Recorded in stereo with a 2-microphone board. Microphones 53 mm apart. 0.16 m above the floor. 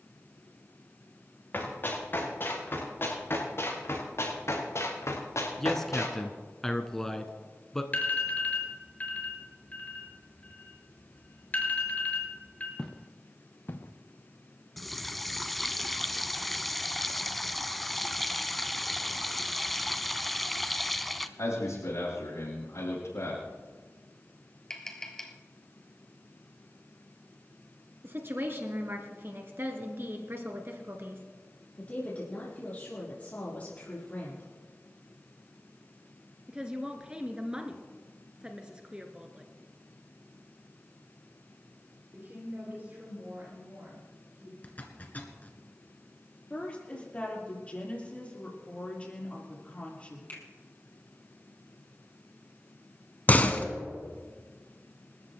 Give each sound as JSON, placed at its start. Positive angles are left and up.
{"t": 1.5, "sound": "running footsteps", "side_deg": 40, "distance_m": 7.0}
{"t": 5.6, "sound": "a man speaking", "side_deg": 10, "distance_m": 1.4}
{"t": 7.9, "sound": "an alarm", "side_deg": 35, "distance_m": 4.0}
{"t": 12.8, "sound": "footsteps", "side_deg": 15, "distance_m": 0.9}
{"t": 14.8, "sound": "a running tap", "side_deg": 5, "distance_m": 0.7}
{"t": 21.4, "sound": "a man speaking", "side_deg": 75, "distance_m": 6.5}
{"t": 24.7, "sound": "tapping", "side_deg": 15, "distance_m": 1.8}
{"t": 28.0, "sound": "a woman speaking", "side_deg": -45, "distance_m": 2.0}
{"t": 31.8, "sound": "a woman speaking", "side_deg": 30, "distance_m": 5.5}
{"t": 36.5, "sound": "a woman speaking", "side_deg": -15, "distance_m": 1.9}
{"t": 42.1, "sound": "a woman speaking", "side_deg": -35, "distance_m": 9.0}
{"t": 44.6, "sound": "a zipper", "side_deg": 35, "distance_m": 2.0}
{"t": 46.5, "sound": "a woman speaking", "side_deg": 25, "distance_m": 5.0}
{"t": 50.3, "sound": "a finger snap", "side_deg": 35, "distance_m": 3.5}
{"t": 53.3, "sound": "a door slam", "side_deg": 35, "distance_m": 1.3}